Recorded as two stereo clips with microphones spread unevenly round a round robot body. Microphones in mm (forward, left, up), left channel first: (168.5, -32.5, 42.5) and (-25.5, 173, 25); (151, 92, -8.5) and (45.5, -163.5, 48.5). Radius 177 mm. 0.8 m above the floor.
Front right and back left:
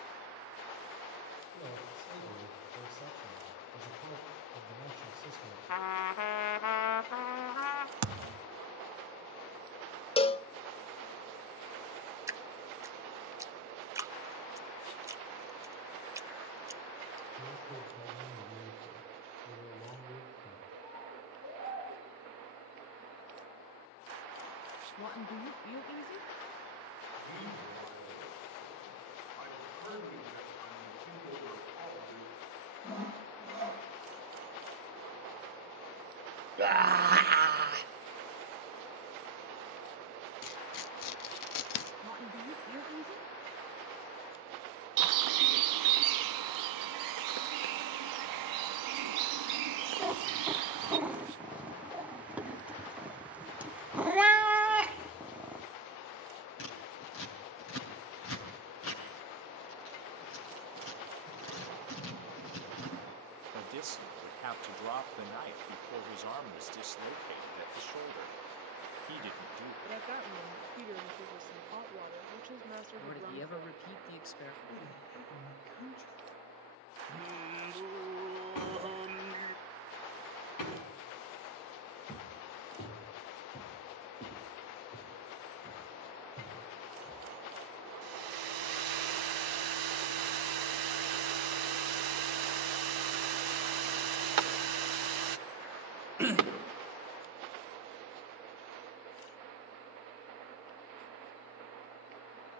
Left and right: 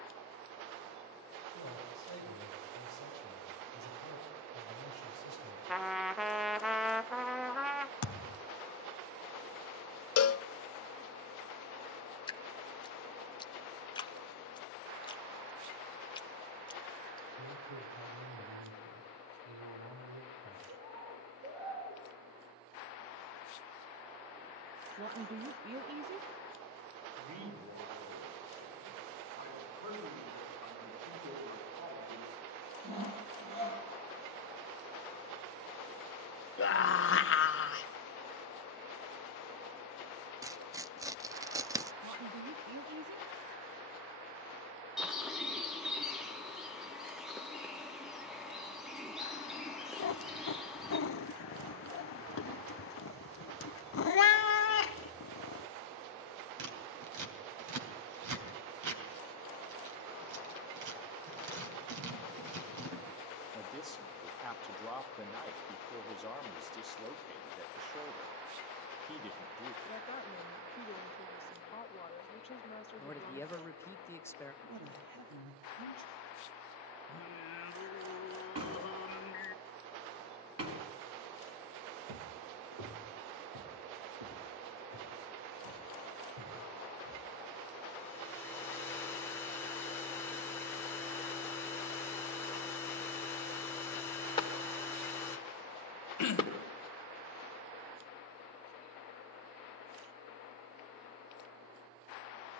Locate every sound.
1.5 s a man speaking: 125° right, 5 m
5.7 s a trumpet: 20° right, 0.6 m
8.0 s a thud: 110° left, 0.7 m
10.2 s a cowbell: 25° left, 0.5 m
12.3 s dripping: 70° left, 0.8 m
17.4 s a man speaking: 135° right, 3 m
20.7 s a bird: 85° right, 8.5 m
25.0 s a woman speaking: 55° right, 1.0 m
27.2 s a man speaking: 80° right, 8.5 m
32.8 s sawing: 140° right, 4.5 m
36.6 s a scream: 90° left, 1.4 m
40.4 s tearing paper: 35° right, 0.6 m
42.0 s a woman speaking: 155° right, 1.0 m
45.0 s a bird: 160° left, 0.5 m
50.0 s a cat meowing: 45° left, 0.8 m
56.6 s scissors: 105° right, 3 m
63.5 s a man speaking: 150° left, 0.8 m
69.8 s a woman speaking: 100° left, 1.1 m
73.0 s a man speaking: 5° right, 1.2 m
74.6 s a woman speaking: 110° right, 2 m
77.1 s singing: 70° left, 0.6 m
78.5 s a door slam: 80° right, 5.5 m
82.1 s footsteps: 125° right, 4.5 m; by 87.9 s 130° right, 9.5 m
88.0 s a hair dryer: 155° left, 0.8 m
94.4 s a clap: 145° left, 1.6 m
96.2 s throat clearing: 50° left, 1.1 m